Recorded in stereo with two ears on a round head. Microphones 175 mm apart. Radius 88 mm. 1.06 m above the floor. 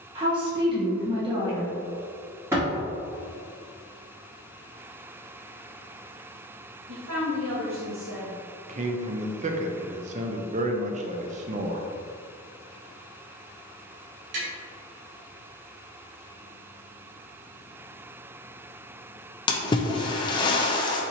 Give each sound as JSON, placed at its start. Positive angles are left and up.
{"t": 0.1, "sound": "a woman speaking", "side_deg": -25, "distance_m": 0.9}
{"t": 2.5, "sound": "a door slam", "side_deg": -15, "distance_m": 1.2}
{"t": 6.9, "sound": "a woman speaking", "side_deg": -70, "distance_m": 1.6}
{"t": 8.7, "sound": "a man speaking", "side_deg": -35, "distance_m": 0.5}
{"t": 14.3, "sound": "tapping", "side_deg": -55, "distance_m": 1.5}
{"t": 19.5, "sound": "a splash", "side_deg": 20, "distance_m": 0.6}